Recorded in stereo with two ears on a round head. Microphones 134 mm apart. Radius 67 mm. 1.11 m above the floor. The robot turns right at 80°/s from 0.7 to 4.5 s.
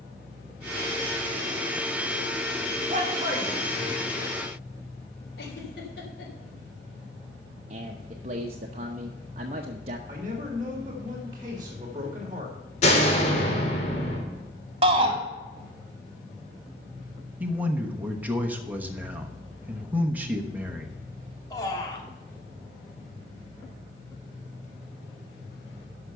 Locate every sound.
2.9 s a man speaking: 50° right (ahead or behind), 2.5 m; by 4.3 s 60° left (ahead or behind), 2.5 m
5.4 s a giggle: 75° left (ahead or behind), 3.5 m
7.7 s a man speaking: 45° right (ahead or behind), 0.9 m
10.1 s a man speaking: 25° right (ahead or behind), 2.5 m
12.8 s a door slam: 45° left (ahead or behind), 2.5 m
14.8 s a shout: 35° right (ahead or behind), 2.5 m
17.4 s a man speaking: 10° right (ahead or behind), 1.1 m
21.5 s a man speaking: 25° left (ahead or behind), 3 m